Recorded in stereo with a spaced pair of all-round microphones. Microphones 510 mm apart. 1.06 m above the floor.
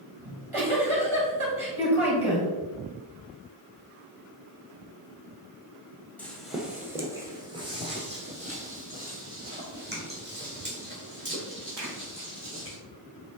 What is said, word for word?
You're quite good.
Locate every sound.
0.2 s a giggle: 85° right, 3 m
6.2 s footsteps: 5° left (ahead or behind), 1.6 m; by 12.8 s 25° right (ahead or behind), 4.5 m
11.8 s a crack: 55° right (ahead or behind), 1.1 m